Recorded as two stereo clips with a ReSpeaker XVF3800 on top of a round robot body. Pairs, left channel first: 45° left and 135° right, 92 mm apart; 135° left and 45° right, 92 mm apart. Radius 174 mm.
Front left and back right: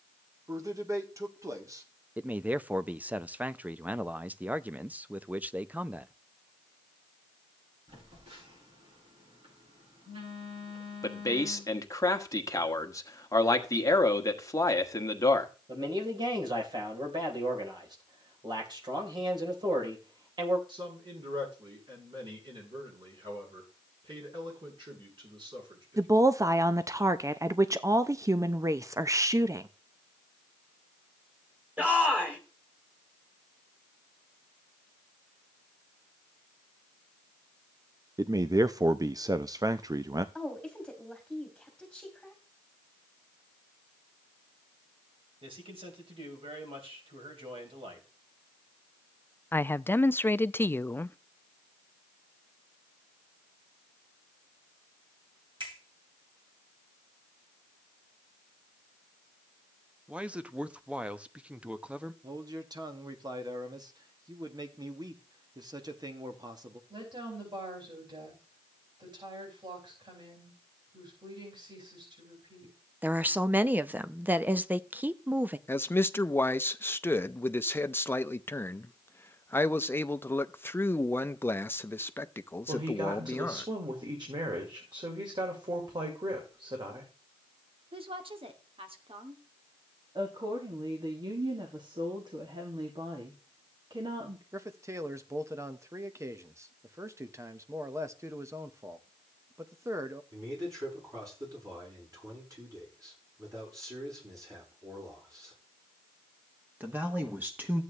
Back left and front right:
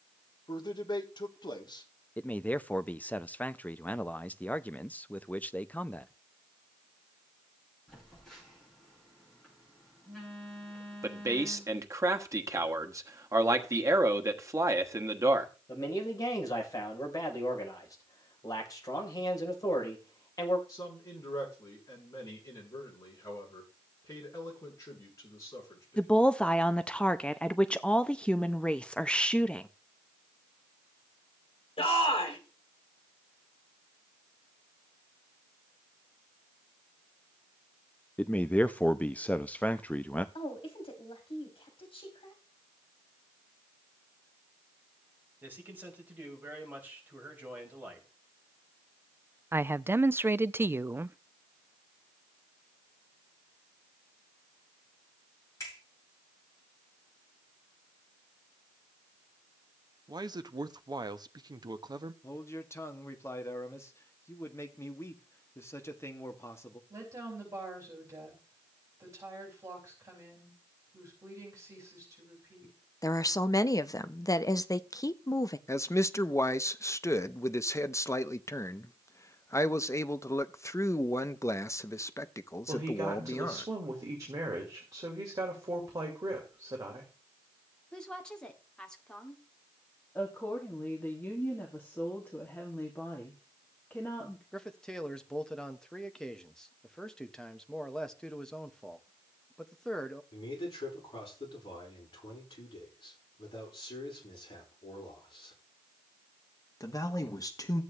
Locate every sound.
0.5 s a man speaking: 170° left, 2 m
2.2 s a man speaking: straight behind, 0.7 m
7.9 s a phone buzzing: 140° right, 6.5 m
11.0 s a man speaking: straight ahead, 1.6 m
15.7 s a man speaking: 170° right, 3.5 m
20.7 s a man speaking: 170° right, 8 m
26.0 s a woman speaking: 155° right, 0.8 m
31.8 s a shout: 150° left, 3 m
38.2 s a man speaking: 155° right, 0.7 m
40.4 s a woman speaking: 135° left, 2.5 m
45.4 s a man speaking: 115° right, 3.5 m
49.5 s a man speaking: straight ahead, 0.6 m
55.6 s a finger snap: 170° right, 7 m
60.1 s a man speaking: 65° right, 1.0 m
62.2 s a man speaking: 170° right, 1.8 m
66.9 s a woman speaking: 100° right, 5.5 m
73.0 s a woman speaking: 165° left, 0.8 m
75.7 s a man speaking: 100° left, 0.8 m
82.7 s a woman speaking: 100° right, 2.5 m
87.9 s a woman speaking: 145° right, 2.5 m
90.2 s a woman speaking: 160° right, 2 m
94.5 s a man speaking: 145° right, 1.3 m
100.3 s a man speaking: 175° left, 7.5 m
106.8 s a man speaking: 165° left, 1.6 m